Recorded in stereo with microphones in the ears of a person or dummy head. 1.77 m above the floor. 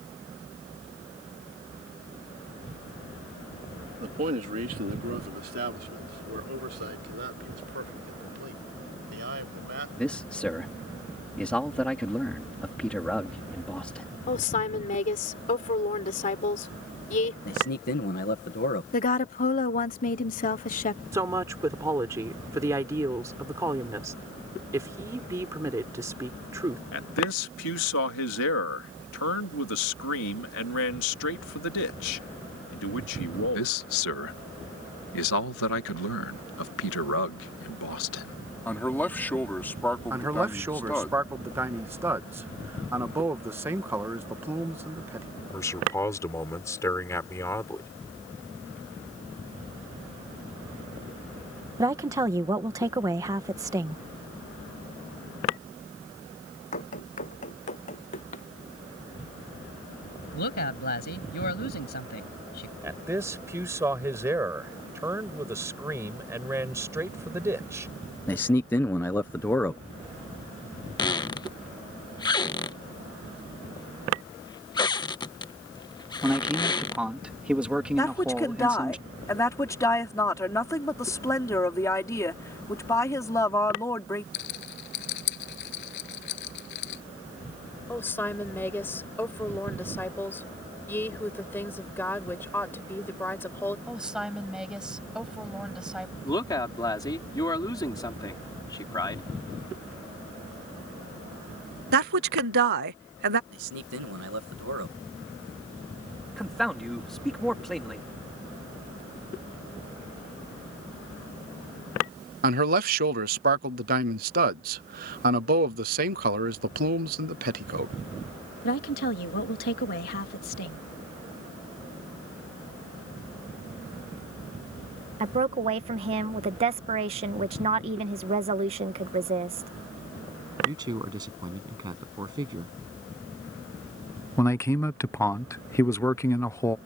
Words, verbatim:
The point is reached in the growth of establishments where oversight cannot be as perfect and complete. The eye of the bat. This, sir, is all that I could learn of Peter Rugg in Boston. Oh, Simon Magus, oh forlorn disciples, ye. They sneaked in when I left the door open. The god Apollo once made himself a shepherd. So much with apology for the ideals of the columnist. If he be permitted to speak truth. At this, Pew saw his error, turned with a scream, and ran straight for the ditch, into which he rolled. This, sir, is all that I could learn of Peter Rugg in Boston. On her left shoulder sparkled, On the, her left shoulder stud. sparkled the diamond studs, on a bow of the same color as the plumes and the petticoat. Mercer paused a moment, staring at me oddly. But I can tell you what will take away half its sting. Look out, Blasey. You are losing something. She... At this, Pew saw his error, turned with a scream, and ran straight for the ditch. They sneaked in when I left the door open. When I came up to Pont, he was working in a hole. That which can die, and that which dieth not, are nothing but the splendor of the idea, which by his love our Lord brings. O Simon Magus, O forlorn disciples, ye who the things of God which ought to be the brides of holy. O Simon Magus, O forlorn disciple. Look out, Blasey, you are losing something, she cried. That which can die, and that... They sneaked in when I left the door open. Confound you, speak more plainly. On her left shoulder sparkled the diamond studs, on a bow of the same color as the plumes and the petticoat. But I can tell you what will take away half its sting. I broke away from him with a desperation which not even his resolution could resist. You two are disappointed and cut the poor figure. When I came up to Pont, he was working in a hole.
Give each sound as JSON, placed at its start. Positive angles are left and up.
{"t": 4.0, "sound": "a man speaking", "side_deg": -40}
{"t": 10.0, "sound": "a man speaking", "side_deg": 5}
{"t": 14.3, "sound": "a woman speaking", "side_deg": 35}
{"t": 17.4, "sound": "a man speaking", "side_deg": 40}
{"t": 18.9, "sound": "a woman speaking", "side_deg": 35}
{"t": 21.1, "sound": "a woman speaking", "side_deg": -15}
{"t": 26.9, "sound": "a man speaking", "side_deg": 70}
{"t": 33.5, "sound": "a man speaking", "side_deg": 80}
{"t": 38.6, "sound": "a man speaking", "side_deg": 10}
{"t": 40.1, "sound": "a man speaking", "side_deg": -15}
{"t": 45.5, "sound": "a man speaking", "side_deg": 20}
{"t": 51.8, "sound": "a woman speaking", "side_deg": -15}
{"t": 56.7, "sound": "running footsteps", "side_deg": 45}
{"t": 60.3, "sound": "a woman speaking", "side_deg": 55}
{"t": 62.8, "sound": "a man speaking", "side_deg": -15}
{"t": 68.3, "sound": "a man speaking", "side_deg": 10}
{"t": 71.0, "sound": "a squeak", "side_deg": 20}
{"t": 76.2, "sound": "a man speaking", "side_deg": -5}
{"t": 78.0, "sound": "a woman speaking", "side_deg": 20}
{"t": 84.3, "sound": "a rattle", "side_deg": 65}
{"t": 87.9, "sound": "a woman speaking", "side_deg": 10}
{"t": 93.9, "sound": "a woman speaking", "side_deg": -5}
{"t": 96.2, "sound": "a woman speaking", "side_deg": 25}
{"t": 101.9, "sound": "a woman speaking", "side_deg": -60}
{"t": 103.5, "sound": "a man speaking", "side_deg": -70}
{"t": 106.4, "sound": "a man speaking", "side_deg": 0}
{"t": 112.4, "sound": "a man speaking", "side_deg": -50}
{"t": 118.6, "sound": "a woman speaking", "side_deg": 55}
{"t": 125.2, "sound": "a woman speaking", "side_deg": -30}
{"t": 130.6, "sound": "a man speaking", "side_deg": -20}
{"t": 134.4, "sound": "a man speaking", "side_deg": 15}